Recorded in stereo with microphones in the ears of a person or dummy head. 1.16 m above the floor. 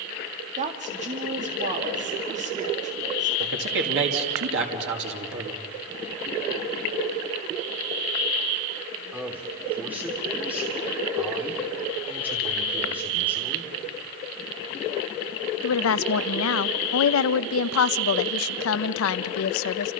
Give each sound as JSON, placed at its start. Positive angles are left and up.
{"t": 0.6, "sound": "a woman speaking", "side_deg": -35, "distance_m": 2.0}
{"t": 3.4, "sound": "a man speaking", "side_deg": -65, "distance_m": 2.5}
{"t": 9.1, "sound": "a man speaking", "side_deg": -10, "distance_m": 3.0}
{"t": 15.6, "sound": "a woman speaking", "side_deg": 80, "distance_m": 0.7}